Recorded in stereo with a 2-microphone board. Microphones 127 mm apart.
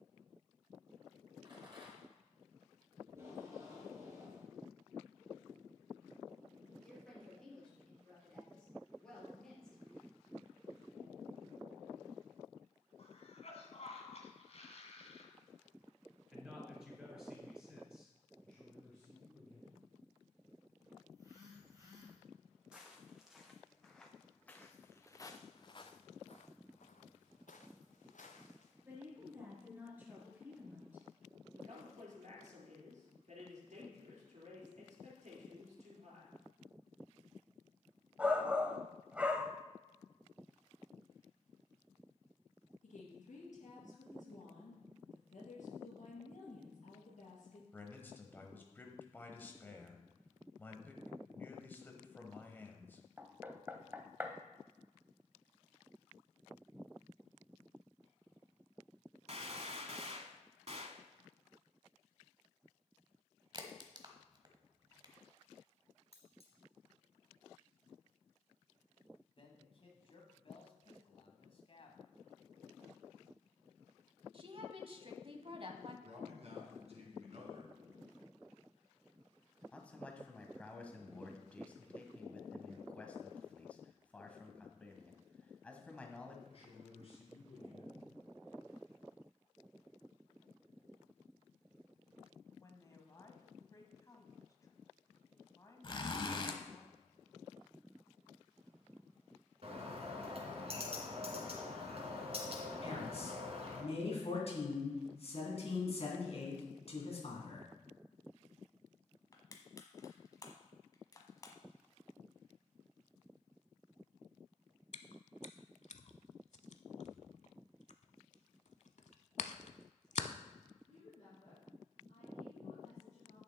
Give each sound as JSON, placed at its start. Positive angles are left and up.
{"t": 1.4, "sound": "a rattle", "side_deg": -35, "distance_m": 3.5}
{"t": 3.1, "sound": "tape being pulled", "side_deg": -20, "distance_m": 4.0}
{"t": 6.8, "sound": "a woman speaking", "side_deg": 5, "distance_m": 5.0}
{"t": 13.0, "sound": "a cough", "side_deg": 60, "distance_m": 2.0}
{"t": 16.3, "sound": "a man speaking", "side_deg": -10, "distance_m": 3.5}
{"t": 18.4, "sound": "a man speaking", "side_deg": 5, "distance_m": 3.0}
{"t": 21.1, "sound": "a phone buzzing", "side_deg": -25, "distance_m": 3.5}
{"t": 22.7, "sound": "footsteps", "side_deg": -10, "distance_m": 2.5}
{"t": 28.9, "sound": "a woman speaking", "side_deg": -15, "distance_m": 5.0}
{"t": 31.6, "sound": "a man speaking", "side_deg": -65, "distance_m": 5.0}
{"t": 38.2, "sound": "a shout", "side_deg": -10, "distance_m": 0.9}
{"t": 42.8, "sound": "a woman speaking", "side_deg": 75, "distance_m": 4.5}
{"t": 47.7, "sound": "a man speaking", "side_deg": 15, "distance_m": 1.3}
{"t": 53.2, "sound": "knocking", "side_deg": -15, "distance_m": 0.9}
{"t": 59.3, "sound": "a gunshot", "side_deg": -55, "distance_m": 0.9}
{"t": 63.5, "sound": "a crack", "side_deg": -35, "distance_m": 1.2}
{"t": 66.1, "sound": "cutlery clinking", "side_deg": 50, "distance_m": 3.0}
{"t": 69.4, "sound": "a man speaking", "side_deg": 45, "distance_m": 1.8}
{"t": 74.3, "sound": "a woman speaking", "side_deg": -45, "distance_m": 1.3}
{"t": 76.0, "sound": "a man speaking", "side_deg": -55, "distance_m": 2.5}
{"t": 79.7, "sound": "a man speaking", "side_deg": 10, "distance_m": 1.6}
{"t": 86.5, "sound": "a man speaking", "side_deg": 50, "distance_m": 4.0}
{"t": 92.6, "sound": "a woman speaking", "side_deg": 25, "distance_m": 1.6}
{"t": 95.8, "sound": "a zipper", "side_deg": 40, "distance_m": 1.0}
{"t": 99.6, "sound": "a bird", "side_deg": -50, "distance_m": 2.5}
{"t": 102.8, "sound": "a man speaking", "side_deg": 55, "distance_m": 3.0}
{"t": 109.3, "sound": "crushing", "side_deg": 30, "distance_m": 1.3}
{"t": 114.9, "sound": "chewing", "side_deg": 65, "distance_m": 0.6}
{"t": 120.9, "sound": "a woman speaking", "side_deg": 60, "distance_m": 4.0}